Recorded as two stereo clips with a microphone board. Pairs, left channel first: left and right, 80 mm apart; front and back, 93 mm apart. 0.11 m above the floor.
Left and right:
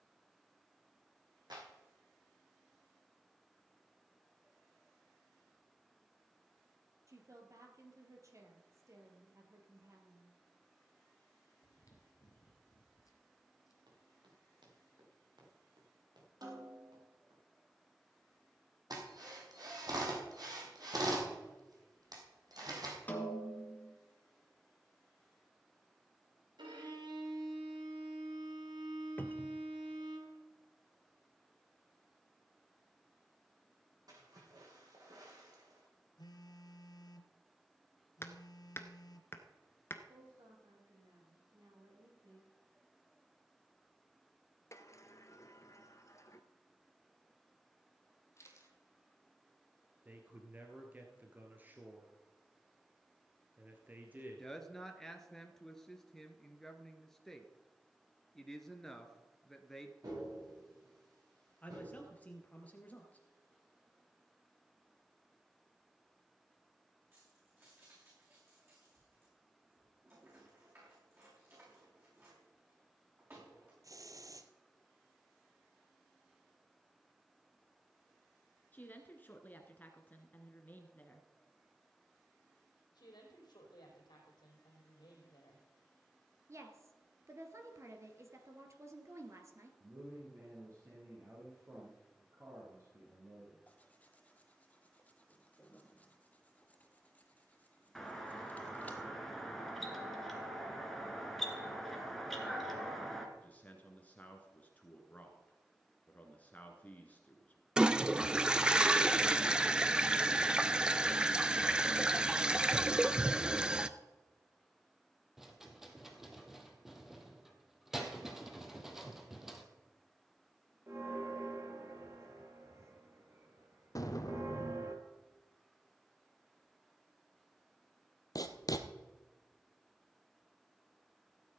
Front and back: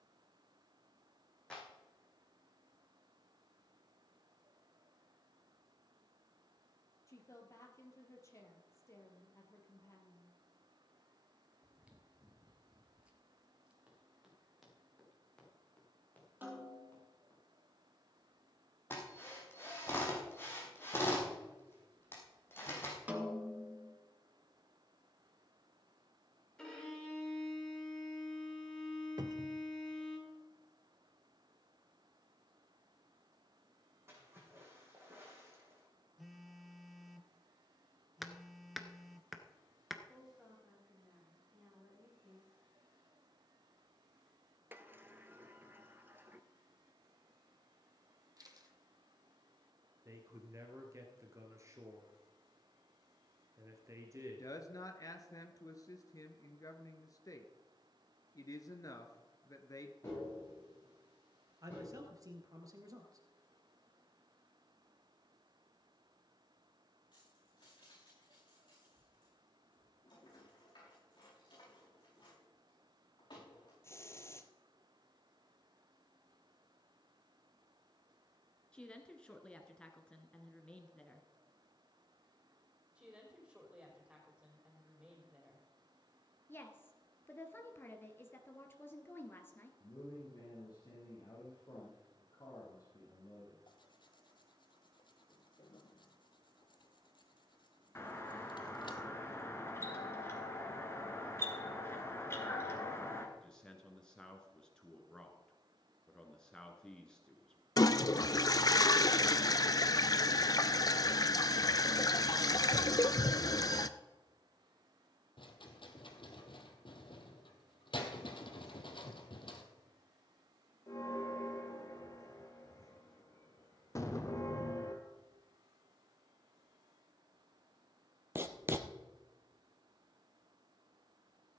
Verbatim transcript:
She fell back into her chair, staring at her companion. They could never get the gun ashore. And if they did... He does not ask them to assist him in governing the state. It is enough that they... I myself have seen promising results. She had entered shortly after Tackleton and had remained there. She had entered shortly after Tackleton and had remained there. Yes, but the funny part of it is that the watch wasn't going last night. The moving man was standing out in front. The car must be unloaded. The descent on the south was too abrupt, but on the southeast it was...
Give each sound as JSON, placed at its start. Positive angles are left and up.
{"t": 1.5, "sound": "a clap", "azimuth_deg": -80, "distance_m": 6.5}
{"t": 7.1, "sound": "a woman speaking", "azimuth_deg": -50, "distance_m": 3.0}
{"t": 11.6, "sound": "chewing", "azimuth_deg": 105, "distance_m": 2.0}
{"t": 13.9, "sound": "running footsteps", "azimuth_deg": -100, "distance_m": 5.5}
{"t": 16.4, "sound": "a snare drum", "azimuth_deg": -115, "distance_m": 3.5}
{"t": 18.9, "sound": "a drill", "azimuth_deg": -65, "distance_m": 4.0}
{"t": 23.1, "sound": "a snare drum", "azimuth_deg": 130, "distance_m": 1.9}
{"t": 26.6, "sound": "a violin", "azimuth_deg": -80, "distance_m": 4.5}
{"t": 29.2, "sound": "a cupboard door", "azimuth_deg": 150, "distance_m": 0.6}
{"t": 34.1, "sound": "a splash", "azimuth_deg": -120, "distance_m": 6.0}
{"t": 36.2, "sound": "a phone buzzing", "azimuth_deg": 90, "distance_m": 1.0}
{"t": 38.2, "sound": "hammering", "azimuth_deg": 90, "distance_m": 1.4}
{"t": 40.1, "sound": "a woman speaking", "azimuth_deg": -100, "distance_m": 7.0}
{"t": 44.7, "sound": "a sliding door", "azimuth_deg": 120, "distance_m": 1.0}
{"t": 48.4, "sound": "a camera shutter", "azimuth_deg": 140, "distance_m": 2.0}
{"t": 50.0, "sound": "a man speaking", "azimuth_deg": -145, "distance_m": 1.8}
{"t": 54.1, "sound": "a man speaking", "azimuth_deg": 10, "distance_m": 1.4}
{"t": 60.0, "sound": "tapping", "azimuth_deg": -55, "distance_m": 8.5}
{"t": 61.6, "sound": "a man speaking", "azimuth_deg": 155, "distance_m": 2.0}
{"t": 67.1, "sound": "keys jangling", "azimuth_deg": -30, "distance_m": 7.0}
{"t": 73.8, "sound": "a hiss", "azimuth_deg": -55, "distance_m": 1.1}
{"t": 78.7, "sound": "a woman speaking", "azimuth_deg": 65, "distance_m": 1.2}
{"t": 83.0, "sound": "a woman speaking", "azimuth_deg": 105, "distance_m": 4.5}
{"t": 86.5, "sound": "a woman speaking", "azimuth_deg": -55, "distance_m": 2.0}
{"t": 89.8, "sound": "a man speaking", "azimuth_deg": -40, "distance_m": 3.5}
{"t": 93.7, "sound": "tearing paper", "azimuth_deg": 20, "distance_m": 1.3}
{"t": 98.0, "sound": "a doorbell", "azimuth_deg": 5, "distance_m": 2.5}
{"t": 103.4, "sound": "a man speaking", "azimuth_deg": 65, "distance_m": 1.8}
{"t": 107.8, "sound": "a toilet flushing", "azimuth_deg": -15, "distance_m": 0.6}
{"t": 115.4, "sound": "a rattle", "azimuth_deg": -5, "distance_m": 2.0}
{"t": 120.9, "sound": "a bell", "azimuth_deg": -45, "distance_m": 1.5}
{"t": 124.0, "sound": "an explosion", "azimuth_deg": 55, "distance_m": 1.5}
{"t": 128.3, "sound": "writing", "azimuth_deg": 120, "distance_m": 1.1}